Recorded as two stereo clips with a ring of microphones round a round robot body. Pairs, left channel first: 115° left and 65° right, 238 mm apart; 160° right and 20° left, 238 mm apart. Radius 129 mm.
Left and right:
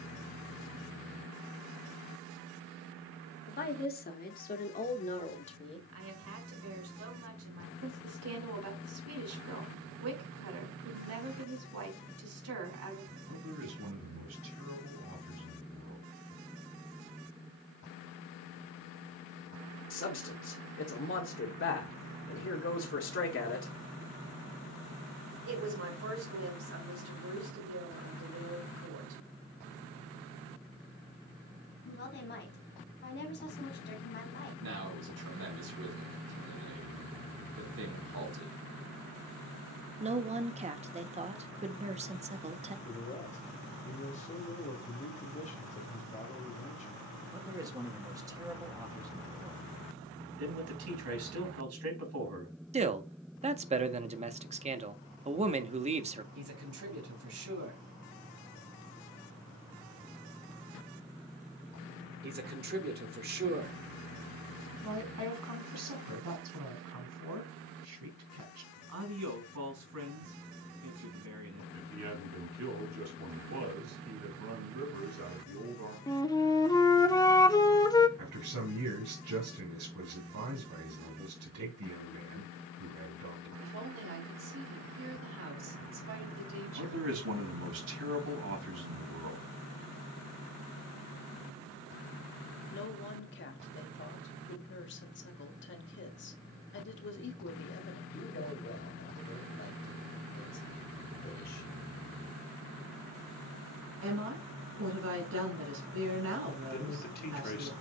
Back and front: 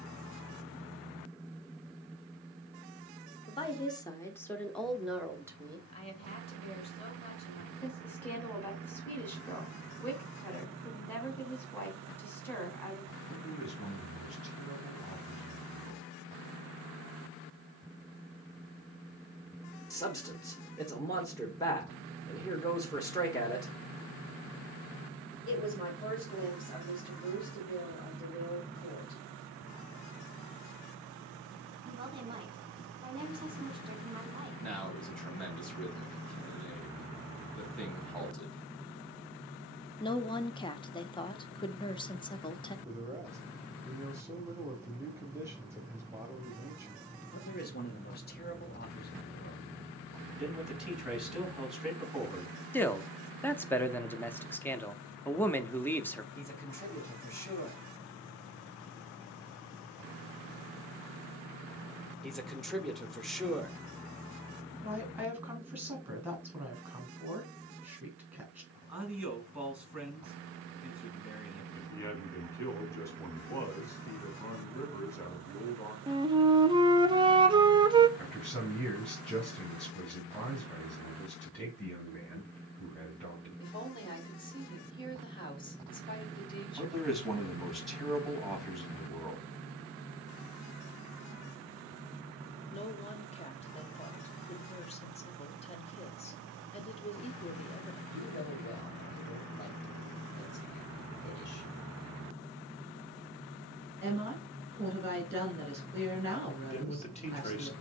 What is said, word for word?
By his side stood an old gnarled tree. I have had to bear so much in my This scandal about the Swedish girl, Wickcutter, would never give his wife to stir out of Cutter is one of the most terrible robbers in the world. Substance. It's a monster bat, and here goes for a strike at it. It was my first glimpse of Mister Bruce DeVille of DeVille Court. Well, they might. Why never tell so much dirt in my life? Now is a tremendous relief to the day. The thing halted. No one cat, they thought, could nurse and suckle ten. For the rest, we know so little of the new conditions of his bodily function. Cutter is one of the most terrible offers in the world. Then with the tea tray still held straight before her. Still, that's better than a domestic scandal. A woman who leaves her. He's a contributor for sure. He's a contributor for sure. Why, I have come for supper. That's what I have come for, shrieked Ketch. Adio, false friends, answered Marion. If he hadn't been killed just when he was, he'd have run rivers out of the old office. After some years, Justinus was advised by his nobles to take the young man, who had a donkey. If only I could see him hear the house, in spite of the danger. Butler is one of the most terrible authors in the world. No one cat, they thought, could nurse and suckle ten kids, and it was equally evident. You know it well, I don't like to leave things hanging. Finish. Am I? What have I done that is clear now, Rose? Then with the tea tray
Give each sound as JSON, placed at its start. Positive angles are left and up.
{"t": 3.5, "sound": "a woman speaking", "azimuth_deg": 140, "distance_m": 1.7}
{"t": 5.9, "sound": "a woman speaking", "azimuth_deg": -95, "distance_m": 3.0}
{"t": 7.8, "sound": "a woman speaking", "azimuth_deg": -75, "distance_m": 3.5}
{"t": 13.3, "sound": "a man speaking", "azimuth_deg": -85, "distance_m": 4.0}
{"t": 19.9, "sound": "a man speaking", "azimuth_deg": 130, "distance_m": 2.0}
{"t": 25.5, "sound": "a woman speaking", "azimuth_deg": -90, "distance_m": 3.5}
{"t": 31.9, "sound": "a woman speaking", "azimuth_deg": 85, "distance_m": 1.4}
{"t": 34.6, "sound": "a man speaking", "azimuth_deg": -70, "distance_m": 4.0}
{"t": 40.0, "sound": "a woman speaking", "azimuth_deg": -105, "distance_m": 0.8}
{"t": 42.9, "sound": "a man speaking", "azimuth_deg": 90, "distance_m": 1.4}
{"t": 47.3, "sound": "a man speaking", "azimuth_deg": -135, "distance_m": 1.9}
{"t": 50.4, "sound": "a man speaking", "azimuth_deg": -65, "distance_m": 4.0}
{"t": 52.7, "sound": "a man speaking", "azimuth_deg": -85, "distance_m": 0.8}
{"t": 56.4, "sound": "a man speaking", "azimuth_deg": -80, "distance_m": 3.5}
{"t": 62.2, "sound": "a man speaking", "azimuth_deg": -70, "distance_m": 1.5}
{"t": 64.8, "sound": "a woman speaking", "azimuth_deg": -60, "distance_m": 3.5}
{"t": 68.9, "sound": "a man speaking", "azimuth_deg": -65, "distance_m": 4.0}
{"t": 71.7, "sound": "a man speaking", "azimuth_deg": -80, "distance_m": 3.0}
{"t": 76.1, "sound": "a flute", "azimuth_deg": 60, "distance_m": 0.7}
{"t": 78.2, "sound": "a man speaking", "azimuth_deg": -70, "distance_m": 3.5}
{"t": 83.6, "sound": "a woman speaking", "azimuth_deg": -90, "distance_m": 3.5}
{"t": 86.8, "sound": "a man speaking", "azimuth_deg": -70, "distance_m": 4.0}
{"t": 92.7, "sound": "a woman speaking", "azimuth_deg": 140, "distance_m": 1.5}
{"t": 98.1, "sound": "a man speaking", "azimuth_deg": 150, "distance_m": 3.0}
{"t": 104.0, "sound": "a woman speaking", "azimuth_deg": -55, "distance_m": 3.0}
{"t": 106.7, "sound": "a man speaking", "azimuth_deg": 145, "distance_m": 2.0}